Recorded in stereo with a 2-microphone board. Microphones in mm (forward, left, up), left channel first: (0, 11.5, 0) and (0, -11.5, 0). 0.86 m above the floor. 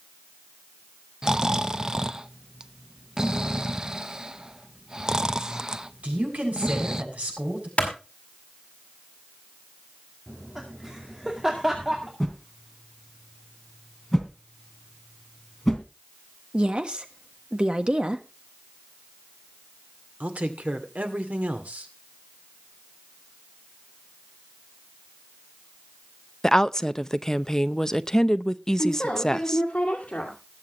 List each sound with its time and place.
1.2 s snoring: 25° right (ahead or behind), 0.6 m
6.0 s a woman speaking: 75° right (ahead or behind), 7.5 m
7.8 s a clap: 55° left (ahead or behind), 6 m
10.3 s laughter: 15° right (ahead or behind), 2.5 m
12.2 s a whoosh: 10° left (ahead or behind), 2.5 m
16.5 s a woman speaking: 40° right (ahead or behind), 1.4 m
20.2 s a man speaking: 80° right, 2 m
26.4 s a woman speaking: 20° left (ahead or behind), 0.6 m
28.8 s a woman speaking: 65° left (ahead or behind), 2.5 m